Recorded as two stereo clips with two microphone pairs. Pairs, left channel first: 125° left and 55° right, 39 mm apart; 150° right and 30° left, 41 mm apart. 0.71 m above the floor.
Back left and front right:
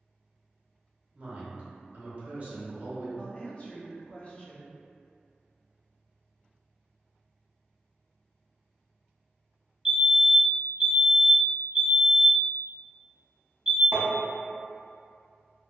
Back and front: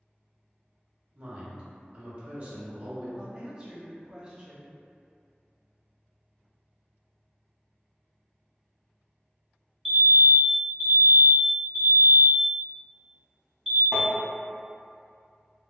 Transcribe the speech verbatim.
Mind. I'm a person who always. I'll answer your question.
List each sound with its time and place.
1.1 s a woman speaking: 10° right, 0.8 m
3.2 s a woman speaking: 90° left, 0.6 m
9.8 s a fire alarm: 45° right, 1.4 m
13.9 s tapping: 50° right, 0.7 m